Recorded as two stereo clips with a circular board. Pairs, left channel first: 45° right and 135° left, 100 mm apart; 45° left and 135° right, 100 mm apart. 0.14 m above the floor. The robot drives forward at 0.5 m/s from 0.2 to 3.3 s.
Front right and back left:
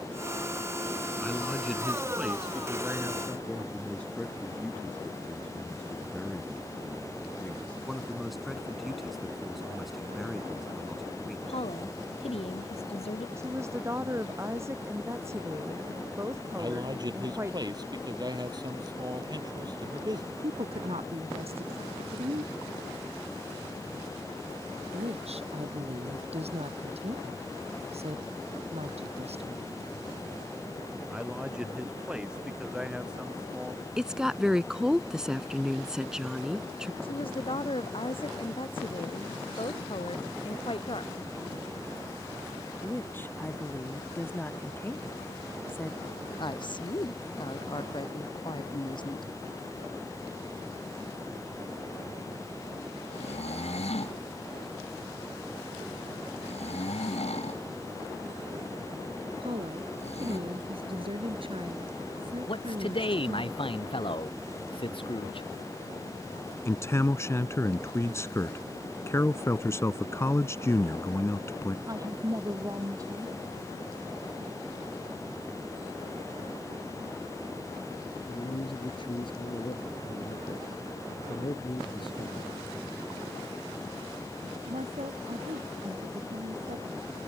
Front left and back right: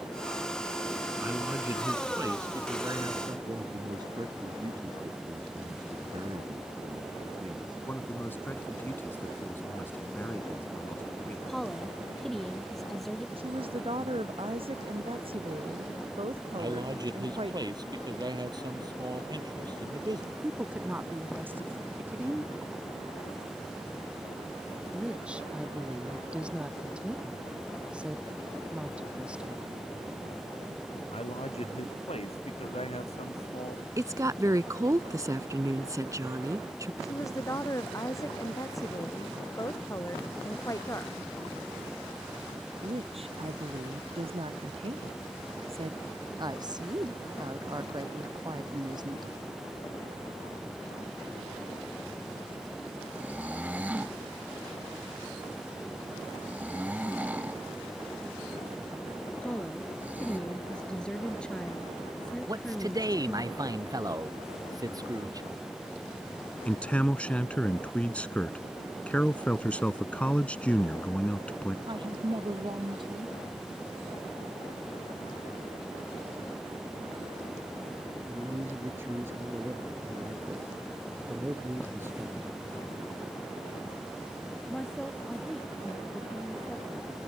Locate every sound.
1.2 s a man speaking: 125° right; by 3.4 s 165° right
3.5 s a man speaking: 120° right
7.9 s a man speaking: 45° left
11.5 s a woman speaking: 40° right
13.4 s a woman speaking: 160° right
16.6 s a man speaking: straight behind
20.4 s a woman speaking: 155° left
24.9 s a woman speaking: 145° left
31.1 s a man speaking: 50° left
34.0 s a woman speaking: 145° right
37.0 s a woman speaking: 15° right
42.8 s a woman speaking: 115° right
46.4 s a woman speaking: 90° right
53.1 s snoring: 60° right
59.4 s a woman speaking: 125° left
62.5 s a man speaking: 80° right
66.7 s a man speaking: 20° right
71.9 s a woman speaking: 170° right
78.3 s a man speaking: 70° right
84.7 s a woman speaking: 130° left